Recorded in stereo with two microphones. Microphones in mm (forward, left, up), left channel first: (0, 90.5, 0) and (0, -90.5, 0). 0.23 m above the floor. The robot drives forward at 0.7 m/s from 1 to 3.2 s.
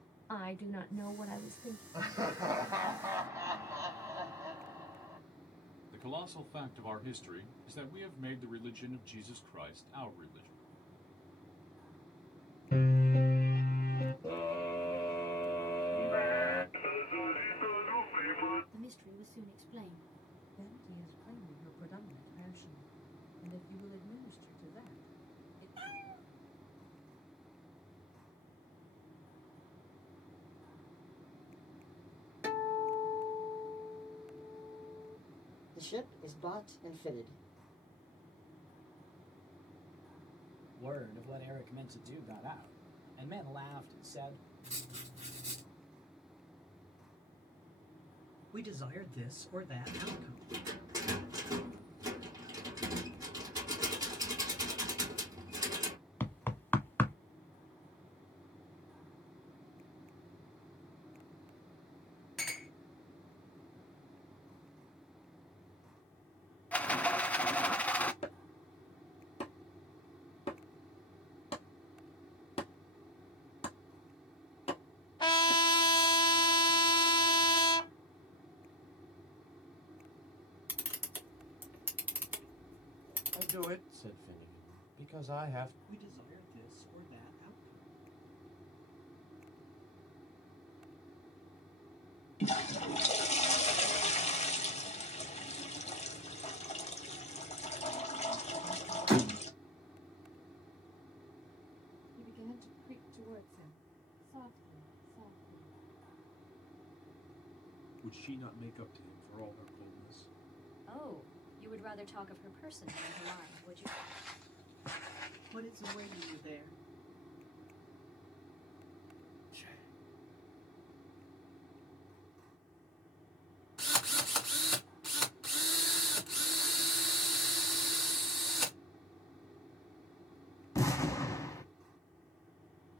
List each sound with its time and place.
0.3 s a woman speaking: 10° left (ahead or behind), 1.3 m
1.9 s laughter: 20° right (ahead or behind), 1.0 m; by 5.2 s 15° right (ahead or behind), 1.2 m
5.9 s a man speaking: 25° right (ahead or behind), 1.8 m
12.7 s a piano: 60° left (ahead or behind), 1.6 m
14.2 s a scream: 15° left (ahead or behind), 1.6 m
16.7 s singing: 40° left (ahead or behind), 2 m
18.7 s a woman speaking: 45° right (ahead or behind), 1.9 m
20.6 s a woman speaking: 15° left (ahead or behind), 1.1 m
25.8 s a cat meowing: 30° right (ahead or behind), 1.0 m
32.4 s a guitar: 15° right (ahead or behind), 1.9 m
35.8 s a man speaking: 25° left (ahead or behind), 2 m
40.8 s a man speaking: 20° right (ahead or behind), 1.1 m
44.6 s writing: 40° right (ahead or behind), 1.8 m
48.5 s a man speaking: 30° right (ahead or behind), 3 m
49.9 s a rattle: 25° right (ahead or behind), 2 m
56.2 s knocking: 10° left (ahead or behind), 0.7 m
62.4 s a clink: centre (ahead or behind), 0.9 m
66.7 s a rattle: 10° left (ahead or behind), 0.5 m
68.2 s chopping: 35° left (ahead or behind), 1.5 m
75.2 s a trumpet: 30° left (ahead or behind), 0.7 m
80.7 s a camera shutter: 10° right (ahead or behind), 1.5 m
83.3 s a man speaking: 20° right (ahead or behind), 1.1 m
85.9 s a man speaking: 35° right (ahead or behind), 2 m
92.4 s a toilet flushing: 40° left (ahead or behind), 0.8 m
99.1 s a door slam: 35° right (ahead or behind), 1.3 m
102.2 s a woman speaking: 20° right (ahead or behind), 1.3 m
108.0 s a man speaking: 30° left (ahead or behind), 2.5 m
110.9 s a woman speaking: centre (ahead or behind), 1.3 m
112.9 s footsteps: 50° right (ahead or behind), 0.8 m; by 116.4 s 30° left (ahead or behind), 1.9 m
115.5 s a man speaking: 30° right (ahead or behind), 2.5 m
119.5 s whispering: 15° right (ahead or behind), 1.7 m
123.8 s a drill: centre (ahead or behind), 2 m
130.8 s an explosion: 20° left (ahead or behind), 0.6 m